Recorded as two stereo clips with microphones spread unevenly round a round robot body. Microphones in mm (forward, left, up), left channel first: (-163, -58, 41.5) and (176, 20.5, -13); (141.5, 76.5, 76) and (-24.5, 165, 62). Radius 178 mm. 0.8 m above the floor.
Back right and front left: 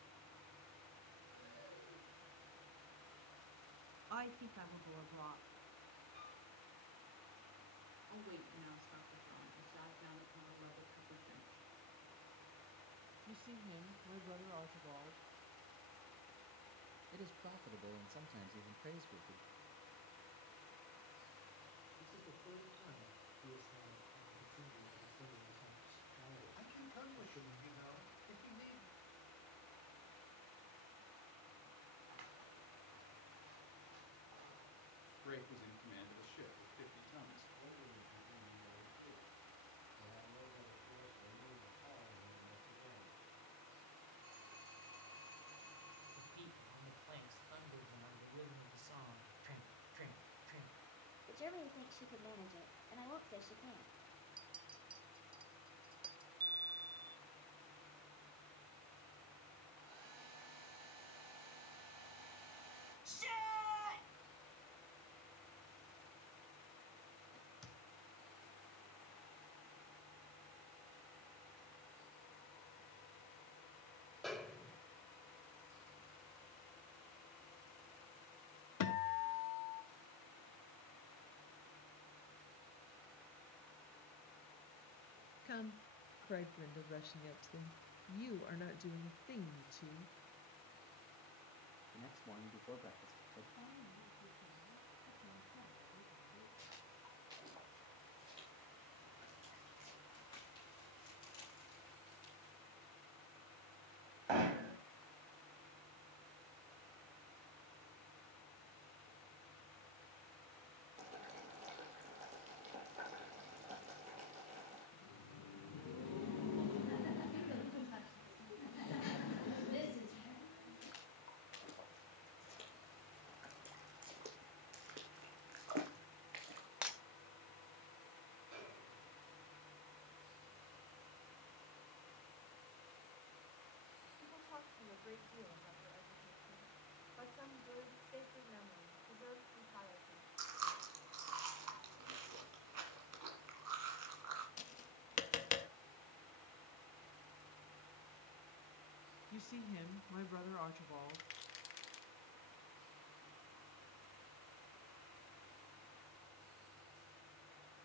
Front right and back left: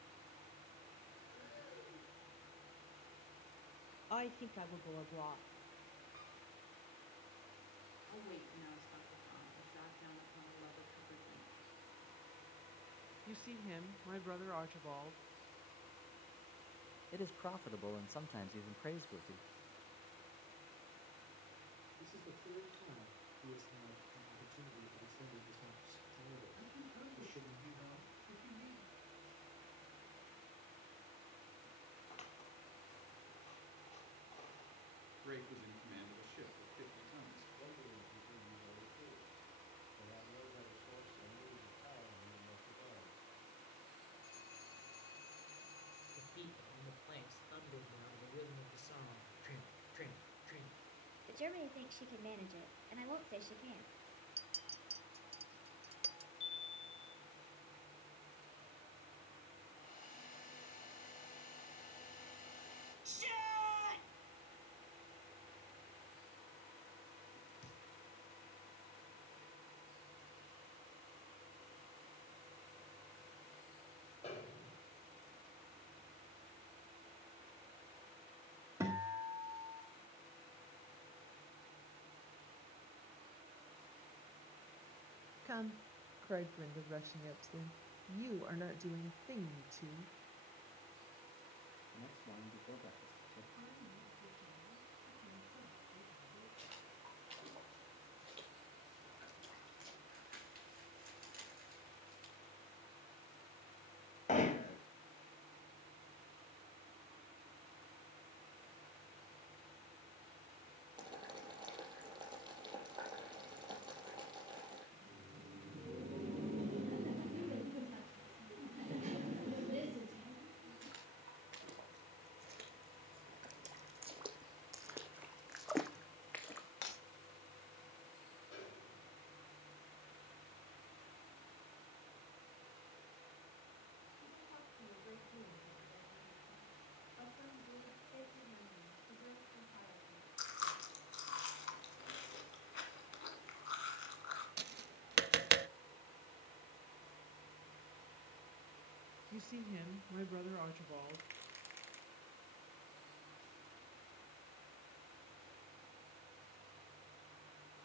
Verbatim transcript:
I think I would go abroad. Oh wait, no, stop the song. It's Zach Daniel Love with Cooper Prince. You see him, my brother Archibald. It is profitable and sometimes even praiseworthy. This is the third time he has had an opportunity of extending his house. However, I can come to sugar, you know, if you need. Drake was in command of a ship of fifty tons. Wondering if you think he's ready too. They have no other source of news or power than what you know. The feet upon the planks thundered now to the rhythm of the song. Tramp, tramp, tramp. But Germany thinks she can manage it, and I won't say she can't. Shit! Come, cried Brenda, rushing up to them. You are not doing a thing, you two. The next morning before breakfast, the A great deal in Doctor Edward Richmond. By some good, sacred memory, preserved entirety. You see him, my brother Archibald.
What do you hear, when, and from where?
1.2 s breathing: 15° right, 5.5 m
4.1 s a woman speaking: 20° left, 1.1 m
6.1 s a piano: 80° left, 9.5 m
8.1 s a woman speaking: 35° right, 3 m
13.3 s a woman speaking: 75° left, 0.8 m
17.1 s a man speaking: 55° left, 0.5 m
22.0 s a man speaking: 105° left, 3 m
26.6 s a man speaking: 165° right, 3 m
32.1 s scissors: 25° left, 2.5 m
35.2 s a man speaking: 160° left, 2.5 m
37.6 s a man speaking: 35° left, 4.5 m
44.2 s a phone ringing: 15° right, 5.5 m
46.2 s a man speaking: straight ahead, 2.5 m
51.3 s a woman speaking: 110° left, 1.7 m
54.4 s a clink: 90° left, 0.5 m
56.4 s a chime: 50° right, 1.4 m
59.8 s a hair dryer: 15° left, 3 m
63.0 s a shout: 100° left, 3.5 m
67.3 s a crack: 75° right, 2 m
74.2 s a snare drum: 85° right, 0.7 m
78.8 s a guitar: 130° right, 1.5 m
85.5 s a woman speaking: 165° left, 0.7 m
91.9 s a man speaking: 80° right, 1.1 m
93.5 s a woman speaking: 125° left, 7.5 m
96.6 s footsteps: 95° left, 6 m; by 100.0 s 85° left, 7.5 m
100.1 s crumpling: 115° left, 8 m
104.3 s hammering: 20° left, 2.5 m
111.0 s boiling: 85° left, 4.5 m
114.9 s laughter: 170° right, 1.2 m
120.8 s footsteps: 145° left, 3 m; by 126.7 s 45° left, 2.5 m
126.8 s breaking glass: 75° right, 1.4 m
128.5 s a snare drum: 25° right, 4.5 m
134.2 s a woman speaking: 80° right, 3 m
140.4 s chewing: 25° right, 2.5 m
144.6 s tapping: 120° left, 0.5 m
149.3 s a woman speaking: 155° left, 1.0 m
151.1 s a rattle: 155° right, 0.8 m